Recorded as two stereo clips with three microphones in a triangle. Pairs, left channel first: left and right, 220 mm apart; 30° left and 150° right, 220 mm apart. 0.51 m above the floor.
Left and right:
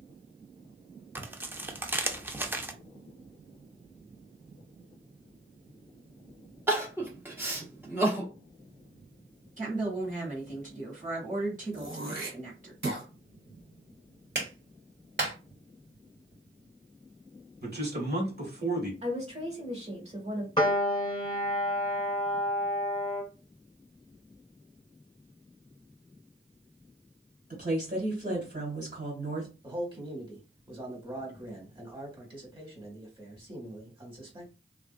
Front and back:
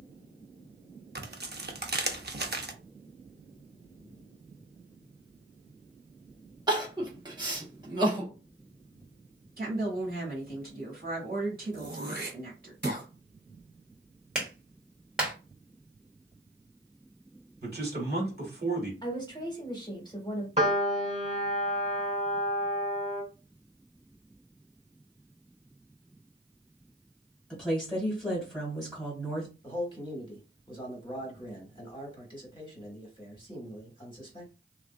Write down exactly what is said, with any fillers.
No. Captain Bill won't have anything to do, for I've ordered Tickle to mix the nectar. But just a month before the... I was tracing the shapes of one of... The place that he fled from was called North... The whole community was on the broad grin, and our participation in the affair seemingly unsuspected.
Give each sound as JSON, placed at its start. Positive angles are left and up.
{"t": 1.1, "sound": "tearing paper", "azimuth_deg": -170, "distance_m": 0.5}
{"t": 6.7, "sound": "crying", "azimuth_deg": -150, "distance_m": 1.1}
{"t": 9.6, "sound": "a woman speaking", "azimuth_deg": -130, "distance_m": 1.7}
{"t": 11.7, "sound": "throat clearing", "azimuth_deg": -110, "distance_m": 1.8}
{"t": 14.3, "sound": "a clap", "azimuth_deg": -65, "distance_m": 1.1}
{"t": 17.6, "sound": "a man speaking", "azimuth_deg": -120, "distance_m": 1.6}
{"t": 19.0, "sound": "a woman speaking", "azimuth_deg": -40, "distance_m": 1.4}
{"t": 20.6, "sound": "a piano", "azimuth_deg": 155, "distance_m": 1.3}
{"t": 27.5, "sound": "a woman speaking", "azimuth_deg": -55, "distance_m": 1.8}
{"t": 29.6, "sound": "a man speaking", "azimuth_deg": -30, "distance_m": 1.5}